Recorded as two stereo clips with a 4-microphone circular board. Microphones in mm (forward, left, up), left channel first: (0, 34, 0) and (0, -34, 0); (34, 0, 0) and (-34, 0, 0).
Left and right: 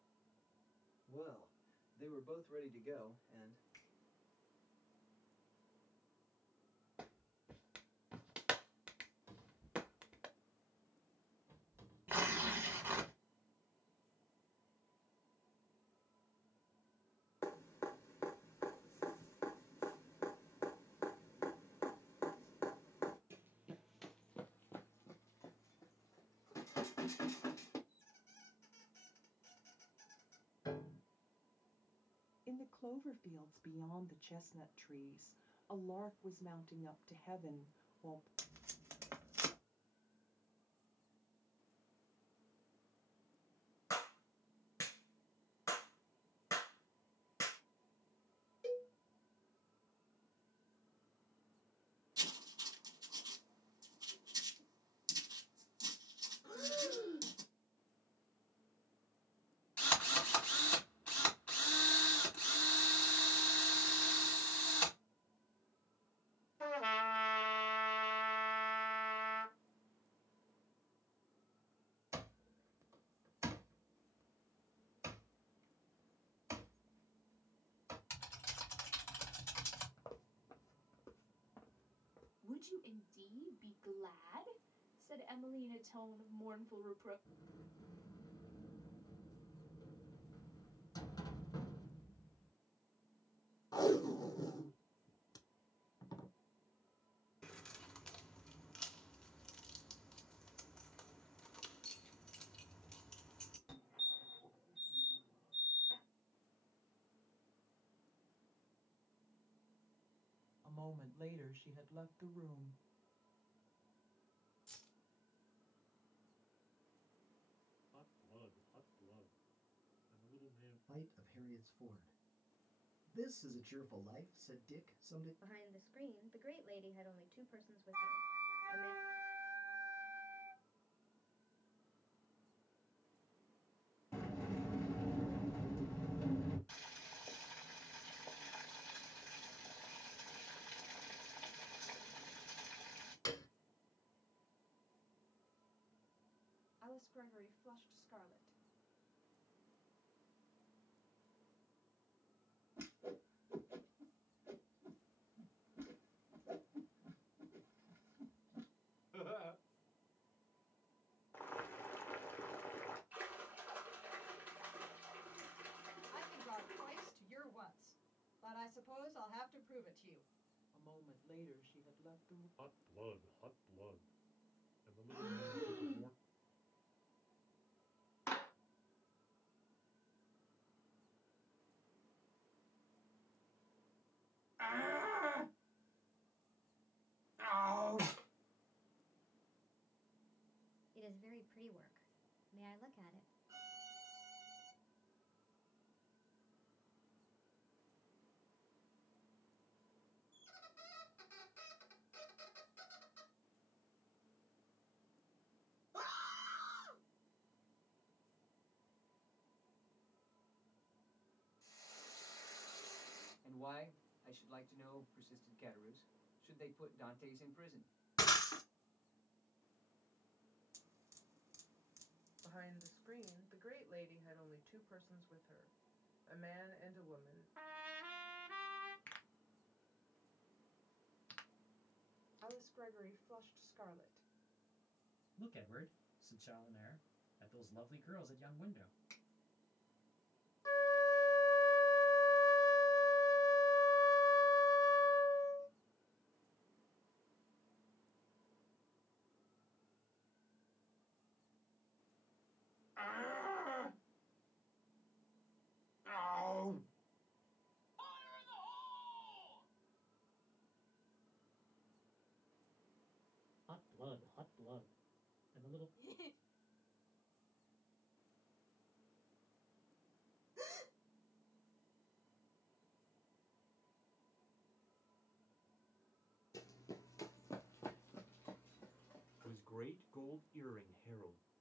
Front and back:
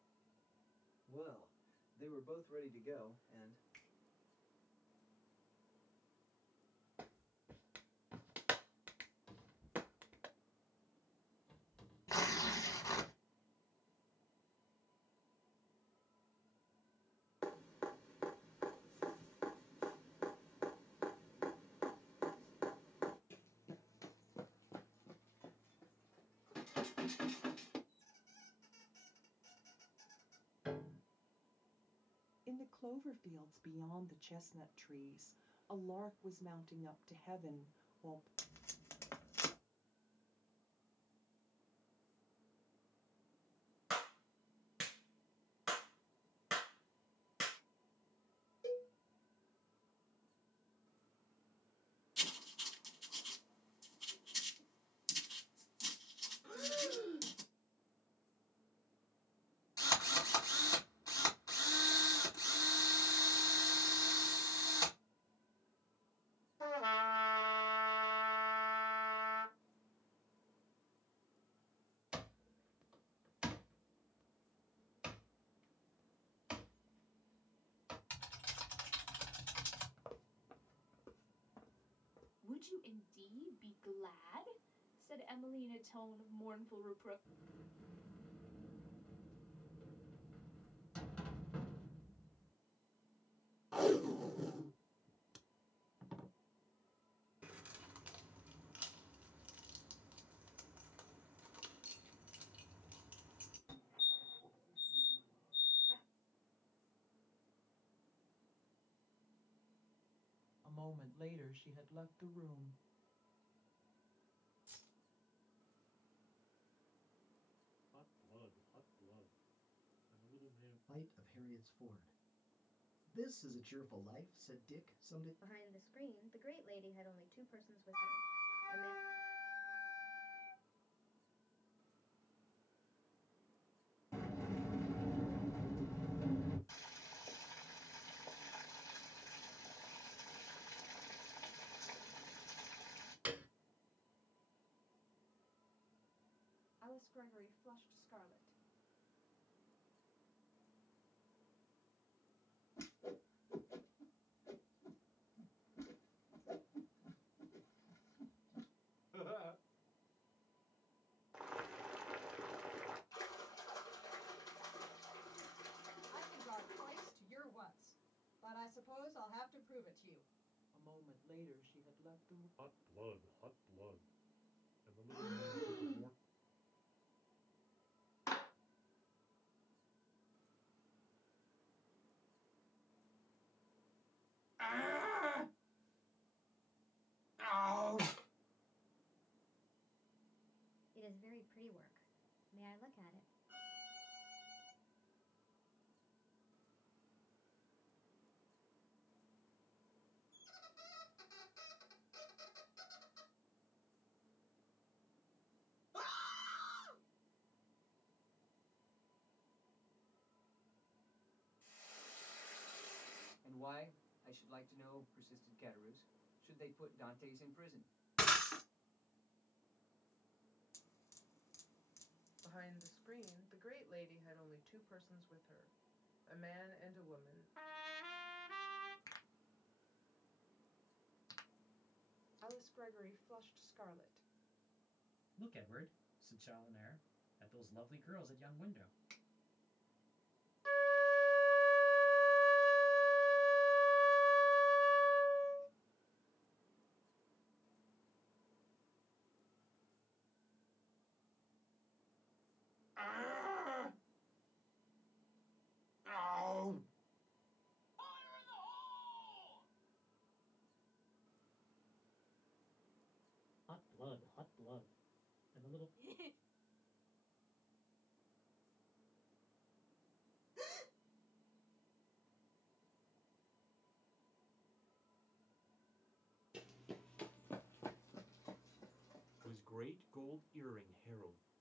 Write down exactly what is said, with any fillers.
Well, they were both ready to go, and in the clover fields beyond the chestnut trees, a lark was mounting up to heaven while "Would you indeed be glad?" said Emily in a tone of mournful reproach. A moment later, she had left the room. Hot blood, hot blood, and the little man... Fight of Harriet's Ford. "This is a cheerful life," said Dick someday. Behind the screen, the great lady had only two persons with her. A man... Alice Gregory flushed scarlet. I can draw twice to your once, but I suppose I'll have to prove it to you. A moment later, she had left the room. Hot blood, hot blood, and the little man took a warm... It is very pretty work. May I look at it? "And why, I should like to know," persisted Caderousse, "should they put Dantes in prison?" Behind the screen, the great lady had only two persons with her, a man and a woman. Alice Gregory flushed scarlet. "Look, Edward," said Challoner, "at those lovely girls at yon window." Hot blood, hot blood, and the little... Was great gold earring herald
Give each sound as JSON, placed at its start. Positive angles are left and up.
{"t": 1.1, "sound": "a man speaking", "azimuth_deg": 50, "distance_m": 2.0}
{"t": 3.7, "sound": "a finger snap", "azimuth_deg": 75, "distance_m": 2.0}
{"t": 7.0, "sound": "a clap", "azimuth_deg": -145, "distance_m": 0.8}
{"t": 9.3, "sound": "a cupboard door", "azimuth_deg": -70, "distance_m": 1.1}
{"t": 12.1, "sound": "tearing paper", "azimuth_deg": -35, "distance_m": 1.1}
{"t": 17.4, "sound": "dripping", "azimuth_deg": 65, "distance_m": 1.4}
{"t": 23.3, "sound": "running footsteps", "azimuth_deg": -50, "distance_m": 0.5}
{"t": 26.6, "sound": "dishes clattering", "azimuth_deg": 80, "distance_m": 0.9}
{"t": 27.9, "sound": "a squeak", "azimuth_deg": 40, "distance_m": 1.7}
{"t": 30.6, "sound": "a piano", "azimuth_deg": 100, "distance_m": 0.8}
{"t": 32.5, "sound": "a woman speaking", "azimuth_deg": 105, "distance_m": 0.8}
{"t": 38.4, "sound": "tape being pulled", "azimuth_deg": -45, "distance_m": 0.9}
{"t": 43.9, "sound": "a clap", "azimuth_deg": 90, "distance_m": 1.6}
{"t": 48.6, "sound": "a cowbell", "azimuth_deg": 5, "distance_m": 1.4}
{"t": 52.2, "sound": "writing", "azimuth_deg": -90, "distance_m": 0.7}
{"t": 56.4, "sound": "breathing", "azimuth_deg": 80, "distance_m": 1.1}
{"t": 59.8, "sound": "a drill", "azimuth_deg": 20, "distance_m": 2.0}
{"t": 66.6, "sound": "a trumpet", "azimuth_deg": 20, "distance_m": 1.6}
{"t": 72.1, "sound": "an alarm clock", "azimuth_deg": -110, "distance_m": 0.8}
{"t": 78.1, "sound": "typing on a keyboard", "azimuth_deg": 55, "distance_m": 1.9}
{"t": 80.0, "sound": "footsteps", "azimuth_deg": 100, "distance_m": 0.9}
{"t": 82.4, "sound": "a woman speaking", "azimuth_deg": -75, "distance_m": 1.5}
{"t": 87.2, "sound": "a sliding door", "azimuth_deg": 75, "distance_m": 1.2}
{"t": 93.7, "sound": "tape being pulled", "azimuth_deg": 95, "distance_m": 0.7}
{"t": 97.4, "sound": "keys jangling", "azimuth_deg": 155, "distance_m": 0.6}
{"t": 103.7, "sound": "a fire alarm", "azimuth_deg": 0, "distance_m": 2.0}
{"t": 110.6, "sound": "a woman speaking", "azimuth_deg": -115, "distance_m": 1.2}
{"t": 114.7, "sound": "keys jangling", "azimuth_deg": 165, "distance_m": 0.8}
{"t": 117.9, "sound": "a man speaking", "azimuth_deg": 25, "distance_m": 1.7}
{"t": 120.9, "sound": "a man speaking", "azimuth_deg": -70, "distance_m": 2.0}
{"t": 125.4, "sound": "a woman speaking", "azimuth_deg": -40, "distance_m": 1.0}
{"t": 127.9, "sound": "a flute", "azimuth_deg": -40, "distance_m": 0.8}
{"t": 134.1, "sound": "a sliding door", "azimuth_deg": 40, "distance_m": 2.0}
{"t": 136.7, "sound": "boiling", "azimuth_deg": 20, "distance_m": 1.9}
{"t": 143.2, "sound": "a piano", "azimuth_deg": 115, "distance_m": 0.5}
{"t": 146.8, "sound": "a woman speaking", "azimuth_deg": -10, "distance_m": 1.6}
{"t": 152.8, "sound": "a whoosh", "azimuth_deg": -40, "distance_m": 1.0}
{"t": 159.1, "sound": "laughter", "azimuth_deg": 25, "distance_m": 2.5}
{"t": 161.3, "sound": "boiling", "azimuth_deg": 110, "distance_m": 0.7}
{"t": 163.1, "sound": "a splash", "azimuth_deg": -25, "distance_m": 1.0}
{"t": 166.1, "sound": "a woman speaking", "azimuth_deg": 20, "distance_m": 2.0}
{"t": 170.7, "sound": "a woman speaking", "azimuth_deg": 150, "distance_m": 0.9}
{"t": 172.6, "sound": "a man speaking", "azimuth_deg": -165, "distance_m": 1.0}
{"t": 175.1, "sound": "breathing", "azimuth_deg": -35, "distance_m": 0.8}
{"t": 178.3, "sound": "a clap", "azimuth_deg": 40, "distance_m": 2.0}
{"t": 184.6, "sound": "a shout", "azimuth_deg": -100, "distance_m": 1.0}
{"t": 188.0, "sound": "tearing paper", "azimuth_deg": -75, "distance_m": 1.4}
{"t": 190.9, "sound": "a woman speaking", "azimuth_deg": 5, "distance_m": 0.9}
{"t": 193.5, "sound": "a violin", "azimuth_deg": -120, "distance_m": 1.0}
{"t": 200.3, "sound": "a squeak", "azimuth_deg": 30, "distance_m": 1.2}
{"t": 205.9, "sound": "a scream", "azimuth_deg": -60, "distance_m": 1.8}
{"t": 211.6, "sound": "frying", "azimuth_deg": 60, "distance_m": 1.6}
{"t": 213.4, "sound": "a man speaking", "azimuth_deg": 40, "distance_m": 1.6}
{"t": 218.2, "sound": "breaking glass", "azimuth_deg": 75, "distance_m": 1.8}
{"t": 220.7, "sound": "dripping", "azimuth_deg": -45, "distance_m": 0.9}
{"t": 222.4, "sound": "a woman speaking", "azimuth_deg": -100, "distance_m": 1.4}
{"t": 227.6, "sound": "a trumpet", "azimuth_deg": -90, "distance_m": 0.7}
{"t": 229.1, "sound": "a pop", "azimuth_deg": 25, "distance_m": 0.7}
{"t": 232.4, "sound": "a woman speaking", "azimuth_deg": -100, "distance_m": 1.1}
{"t": 235.4, "sound": "a man speaking", "azimuth_deg": 75, "distance_m": 2.5}
{"t": 239.1, "sound": "a finger snap", "azimuth_deg": 80, "distance_m": 1.7}
{"t": 240.7, "sound": "a flute", "azimuth_deg": 85, "distance_m": 0.5}
{"t": 253.0, "sound": "a shout", "azimuth_deg": 110, "distance_m": 0.8}
{"t": 258.0, "sound": "a man speaking", "azimuth_deg": 30, "distance_m": 2.5}
{"t": 263.7, "sound": "a man speaking", "azimuth_deg": -40, "distance_m": 1.0}
{"t": 266.0, "sound": "a giggle", "azimuth_deg": 125, "distance_m": 0.5}
{"t": 270.6, "sound": "a gasp", "azimuth_deg": -95, "distance_m": 1.2}
{"t": 276.5, "sound": "running footsteps", "azimuth_deg": 105, "distance_m": 0.6}
{"t": 279.4, "sound": "a man speaking", "azimuth_deg": 75, "distance_m": 1.1}